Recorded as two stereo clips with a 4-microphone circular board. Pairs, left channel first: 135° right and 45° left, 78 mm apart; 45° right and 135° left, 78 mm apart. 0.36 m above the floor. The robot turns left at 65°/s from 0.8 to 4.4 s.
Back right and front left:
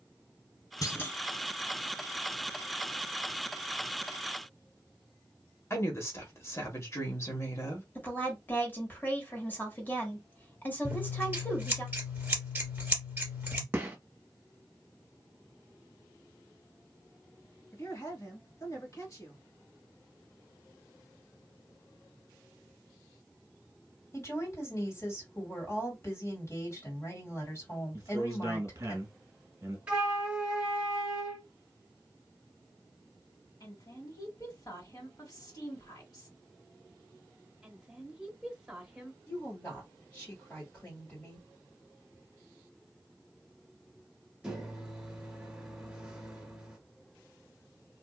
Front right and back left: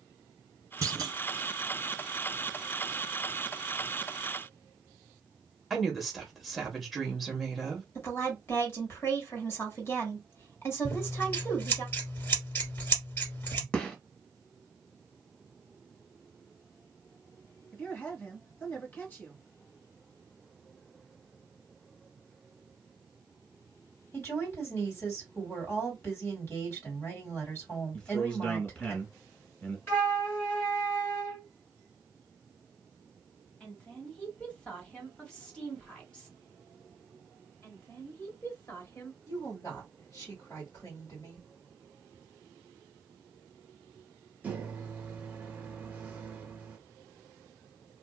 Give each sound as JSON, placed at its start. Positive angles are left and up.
{"t": 0.8, "sound": "a clunk", "azimuth_deg": 180, "distance_m": 1.2}
{"t": 5.7, "sound": "a woman speaking", "azimuth_deg": -135, "distance_m": 1.1}
{"t": 8.0, "sound": "a woman speaking", "azimuth_deg": -80, "distance_m": 1.4}
{"t": 10.8, "sound": "scissors", "azimuth_deg": -5, "distance_m": 1.7}
{"t": 13.7, "sound": "a gunshot", "azimuth_deg": 15, "distance_m": 1.1}
{"t": 17.7, "sound": "a man speaking", "azimuth_deg": -105, "distance_m": 1.5}
{"t": 24.1, "sound": "a woman speaking", "azimuth_deg": -95, "distance_m": 2.5}
{"t": 27.9, "sound": "a man speaking", "azimuth_deg": 15, "distance_m": 1.1}
{"t": 29.9, "sound": "a flute", "azimuth_deg": -20, "distance_m": 1.1}
{"t": 33.6, "sound": "a woman speaking", "azimuth_deg": -120, "distance_m": 1.6}
{"t": 37.6, "sound": "a woman speaking", "azimuth_deg": -30, "distance_m": 1.4}
{"t": 39.3, "sound": "a woman speaking", "azimuth_deg": -80, "distance_m": 1.7}
{"t": 44.4, "sound": "a microwave", "azimuth_deg": 110, "distance_m": 0.8}